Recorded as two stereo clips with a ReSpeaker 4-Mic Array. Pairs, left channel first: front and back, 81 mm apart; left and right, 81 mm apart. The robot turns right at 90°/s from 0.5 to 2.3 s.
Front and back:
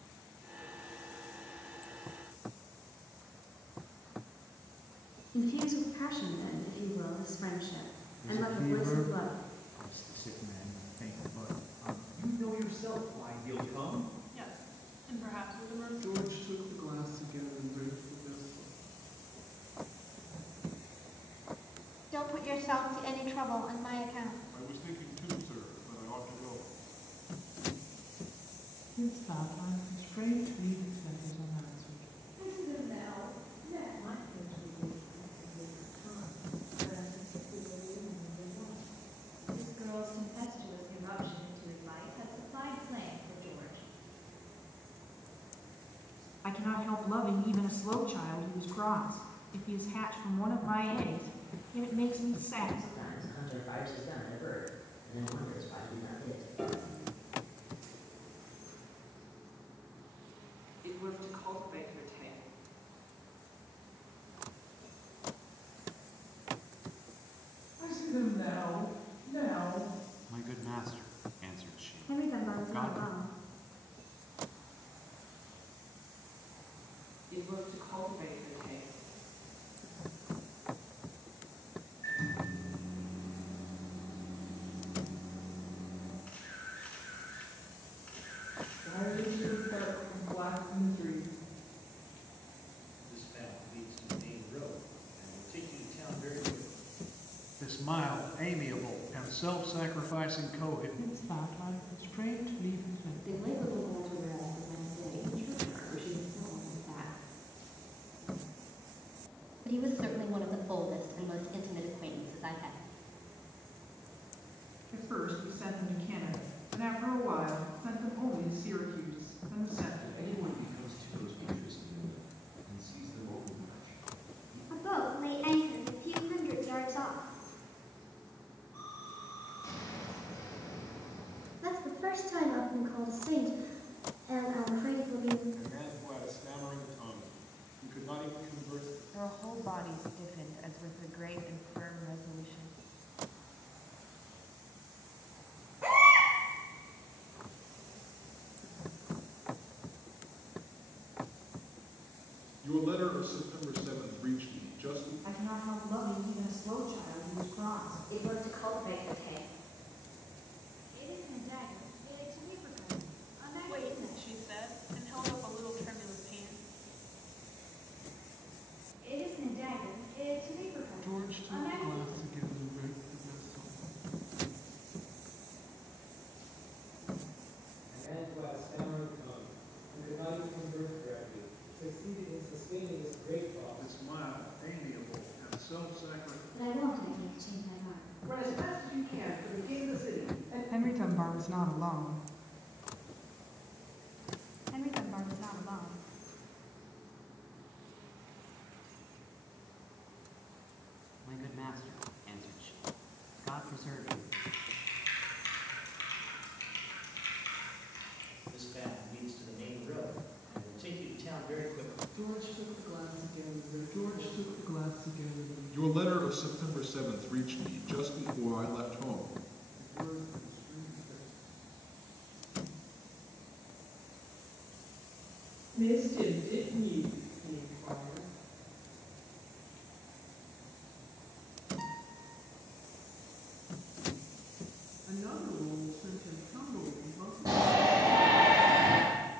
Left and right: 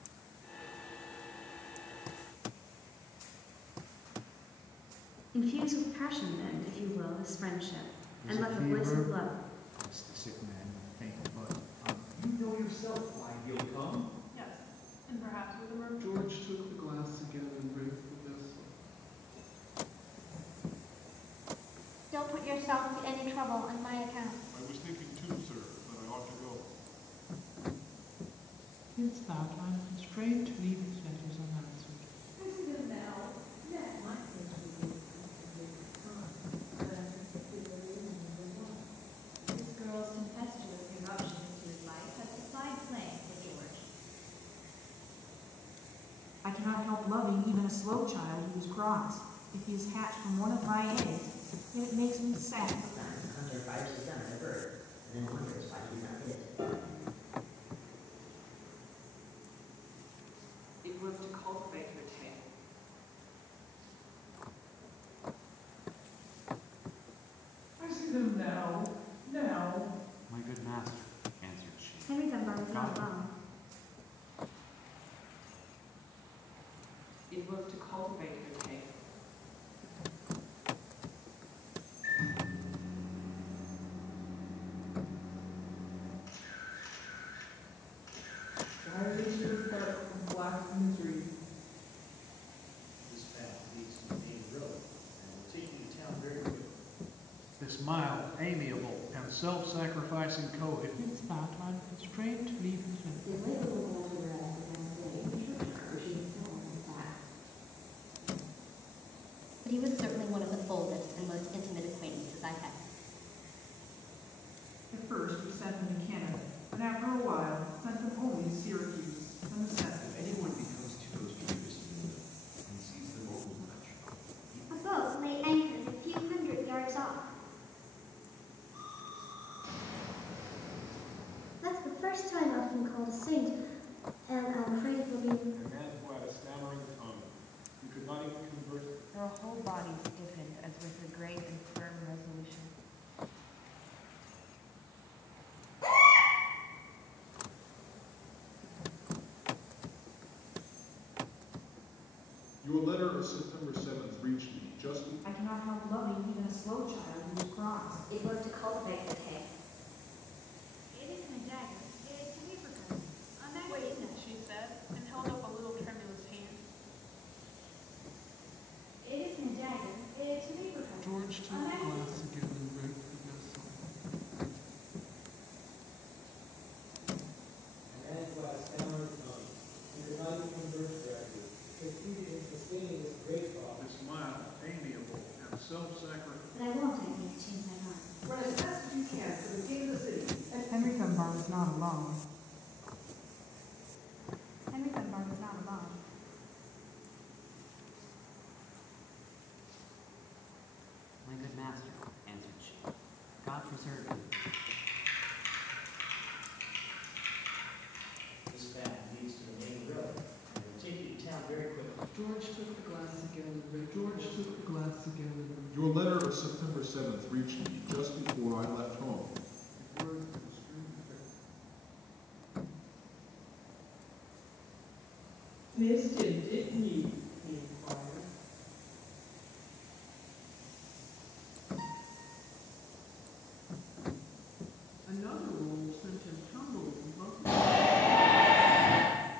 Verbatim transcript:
Infuse with passion, then, if you will, his friendship, and let the bliss of love. Asked the sick man, faint but um, you know yourself why he'll come. Yes, and perhaps with a mercy. George took the glass again and raised the vessel. Don't put yourself to any trouble on my account. I was thinking too, sir, that I ought to go. With that, I am constrained to leave these letters unanswered. I see them now. That might be a different time, but I suspect we will be in the one. This girl's tempestuous eruption into his life has supplied flame for George. I cannot help loving even a slow child who is cross. If he is hatched from one of my eggs, yet it makes me sad. Sometimes a hunter fires his gun at a bird, and then wonders why he did not hit it. It was to cultivate her tail. I see them now, now. My good master, answered she. Henry Dunbar is not alone. It was to cultivate her tail. Why did you depart from black misery? This path leads to the main road, and will take you to town very quickly. This mild, amiable, and self-sacrificing cohort. It's that I'm constrained to leave his men. They lay the little to rest the next day, and church her, she didn't tell him that. But he was certainly one of the oldest and most intimate acquaintances I had. At first, we sent him to Canada, and after a while, sent them only to Syracuse, and the center. If anyone becomes too close to this and sees the local much. A boat lay anchored a few hundred yards off. That's the first time I've been called a saint, and I'm afraid it will be... A man who had a stammering tongue, who could not even converse. Her whole body stiffened as with a great and firm resolution. Your letter of September seventh reached me just as... I cannot help loving even a slow child who is cross. It was to cultivate the tail. It is my dagger. It is to be forgotten. Wait, she said, and held up a little tremulous hand. It is my dagger. It is to be forgotten. George took the glass again and drank the vessel. A man who had a stammering tongue, who could not even converse correctly, succeeded in sustaining his great thought. This mild, amiable, and self-sacrificing. But I won't I can't change my mind. Run as fast as you can for the gate of the city. And Henry Dunbar was not alone. Henry Dunbar was not alone. My good master, answered she, God preserve you. This path leads to the main road, and will take you to town very quickly. George took the glass again. George took the glass again. Your letter of September seventh reached me just before I left home. It was missed him, didn't you? He inquired. Another roll sent him tumbling above the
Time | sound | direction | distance
5.3 | a woman speaking | straight ahead | 2 m
8.2 | a man speaking | 30° right | 1.1 m
12.1 | a man speaking | 125° left | 4 m
14.3 | a woman speaking | 95° left | 2.0 m
16.0 | a woman speaking | 140° right | 2.5 m
22.1 | a woman speaking | 60° right | 1.1 m
24.5 | a man speaking | 25° left | 1.5 m
29.0 | a woman speaking | 5° right | 1.6 m
32.4 | a woman speaking | 150° right | 3.5 m
34.0 | a woman speaking | 60° right | 5 m
39.5 | a woman speaking | 140° right | 2.5 m
46.4 | a woman speaking | 60° right | 1.6 m
52.8 | a man speaking | 20° right | 4.5 m
56.6 | a piano | 90° right | 2.5 m
60.8 | a woman speaking | 135° right | 2 m
67.8 | a woman speaking | 10° right | 4.5 m
70.3 | a man speaking | 95° left | 1.1 m
72.1 | a woman speaking | 25° right | 2 m
77.3 | a woman speaking | 165° right | 1.8 m
82.0 | a microwave | 40° right | 3.5 m
86.3 | a camera shutter | 65° left | 2.5 m
88.8 | a woman speaking | 45° left | 4.5 m
93.1 | a man speaking | 70° left | 3.5 m
97.6 | a man speaking | 55° right | 1.2 m
101.0 | a woman speaking | 20° right | 1.3 m
103.2 | a woman speaking | 100° right | 2 m
109.7 | a woman speaking | 150° right | 1.6 m
114.9 | a woman speaking | 125° right | 2 m
120.0 | a man speaking | 170° left | 4 m
124.7 | a woman speaking | 45° right | 2.5 m
128.7 | an explosion | 45° right | 5.5 m
131.6 | a woman speaking | 135° left | 2 m
135.6 | a man speaking | 75° right | 1.6 m
139.1 | a woman speaking | 45° left | 1.0 m
145.8 | a baby crying | 115° left | 5.5 m
152.6 | a man speaking | 120° left | 2.5 m
155.2 | a woman speaking | 145° left | 3.5 m
158.1 | a woman speaking | 50° right | 5 m
160.9 | a woman speaking | 150° right | 1.9 m
163.7 | a woman speaking | 115° right | 1.1 m
169.0 | a woman speaking | 115° right | 5.5 m
171.0 | a woman speaking | 155° right | 1.0 m
177.9 | a man speaking | 130° right | 5 m
183.8 | a man speaking | 25° left | 2.5 m
186.5 | a woman speaking | 10° left | 4.5 m
188.3 | a man speaking | 125° right | 5 m
190.7 | a woman speaking | 100° right | 1.1 m
194.7 | a woman speaking | 100° right | 1.1 m
201.2 | a man speaking | 55° left | 1.3 m
204.3 | typing on a keyboard | 35° left | 2.5 m
208.5 | a man speaking | 90° left | 5.5 m
212.1 | a woman speaking | 170° right | 2.5 m
213.9 | a woman speaking | 45° left | 1.4 m
215.7 | a man speaking | 95° right | 1.6 m
219.8 | a man speaking | 140° right | 2.5 m
225.7 | a woman speaking | 135° left | 3 m
231.8 | a guitar | 90° right | 2.5 m
235.1 | a woman speaking | 145° left | 1.5 m
237.4 | a shout | 145° left | 4.5 m